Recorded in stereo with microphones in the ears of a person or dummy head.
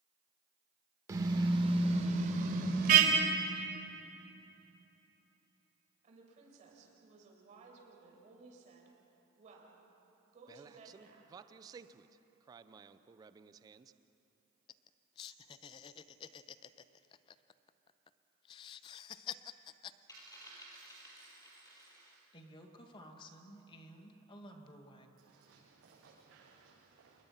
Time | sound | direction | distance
1.1 | a car horn | 20° right (ahead or behind) | 2.5 m
6.0 | a woman speaking | 40° right (ahead or behind) | 6.5 m
10.5 | a man speaking | 25° right (ahead or behind) | 1.0 m
14.7 | laughter | 25° left (ahead or behind) | 0.8 m
20.1 | a dropped coin | 20° left (ahead or behind) | 5 m
22.3 | a woman speaking | 30° left (ahead or behind) | 2.5 m
25.2 | footsteps | 70° right (ahead or behind) | 9 m